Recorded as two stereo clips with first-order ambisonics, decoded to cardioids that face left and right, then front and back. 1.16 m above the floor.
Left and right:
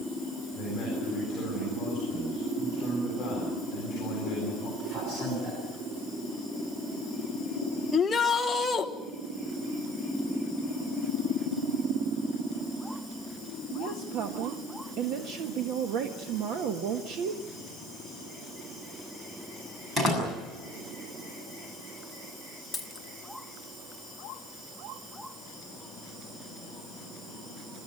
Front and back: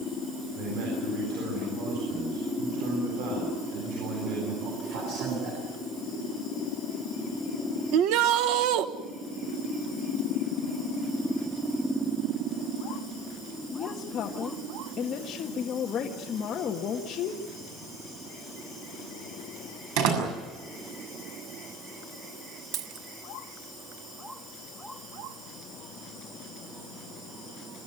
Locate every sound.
0.6 s a man speaking: 160° left, 8 m
4.8 s a man speaking: 150° right, 9.5 m
7.9 s a shout: 165° left, 1.3 m
13.7 s a woman speaking: 55° right, 1.3 m
20.0 s a door slam: 165° right, 6.5 m
22.7 s a dropped coin: 165° left, 0.7 m